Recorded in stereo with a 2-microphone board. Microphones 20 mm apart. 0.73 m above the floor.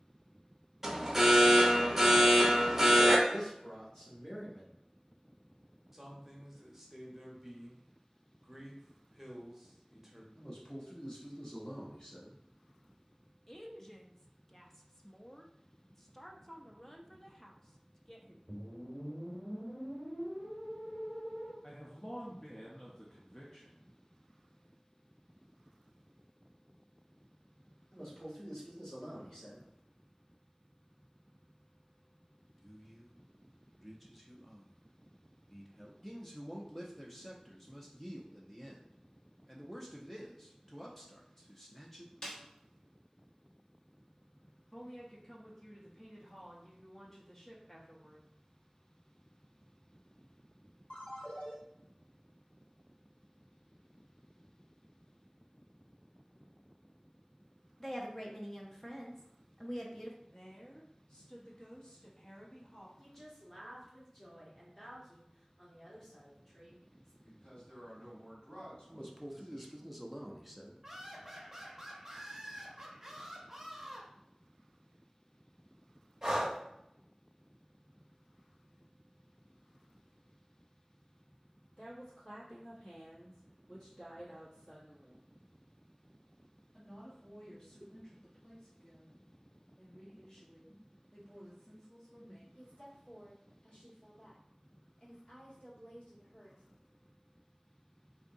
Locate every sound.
0.8 s an alarm: 20° right (ahead or behind), 0.8 m
3.3 s a man speaking: 30° left (ahead or behind), 2 m
5.9 s a man speaking: 15° right (ahead or behind), 1.1 m
10.4 s a man speaking: 40° left (ahead or behind), 1.7 m
13.5 s a woman speaking: 20° left (ahead or behind), 0.5 m
18.5 s a whoosh: 55° left (ahead or behind), 1.7 m
21.6 s a man speaking: 20° left (ahead or behind), 0.8 m
27.9 s a man speaking: 35° left (ahead or behind), 2 m
32.6 s a man speaking: 5° left (ahead or behind), 0.7 m
36.0 s a man speaking: 15° left (ahead or behind), 0.5 m
42.2 s a snare drum: 35° left (ahead or behind), 1.2 m
44.7 s a woman speaking: 20° left (ahead or behind), 0.8 m
50.9 s a ringtone: 85° left, 1.0 m
57.8 s a woman speaking: 20° left (ahead or behind), 0.6 m
60.2 s a woman speaking: 35° left (ahead or behind), 1.1 m
63.0 s a woman speaking: 20° left (ahead or behind), 1.7 m
67.2 s a man speaking: 45° left (ahead or behind), 2 m
68.9 s a man speaking: 5° right (ahead or behind), 0.6 m
70.8 s laughter: 15° right (ahead or behind), 1.0 m
76.2 s breathing: 25° right (ahead or behind), 0.9 m
81.8 s a woman speaking: 45° left (ahead or behind), 1.5 m
86.7 s a woman speaking: 30° left (ahead or behind), 1.1 m
92.5 s a woman speaking: 65° left (ahead or behind), 1.5 m